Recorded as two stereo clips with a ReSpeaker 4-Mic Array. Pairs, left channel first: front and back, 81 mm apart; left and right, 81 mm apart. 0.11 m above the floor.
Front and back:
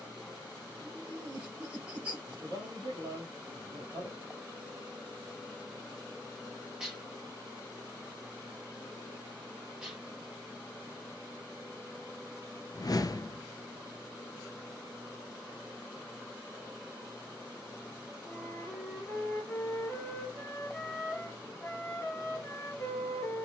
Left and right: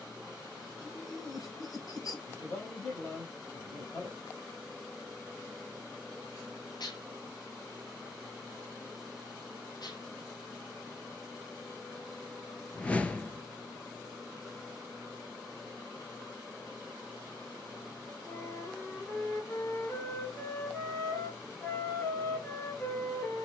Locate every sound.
0.8 s laughter: 105° left, 2.5 m
2.3 s a man speaking: 150° left, 2.5 m
6.8 s dishes clattering: 100° left, 1.5 m
12.8 s a whoosh: 20° left, 0.6 m
18.2 s a flute: 50° left, 2 m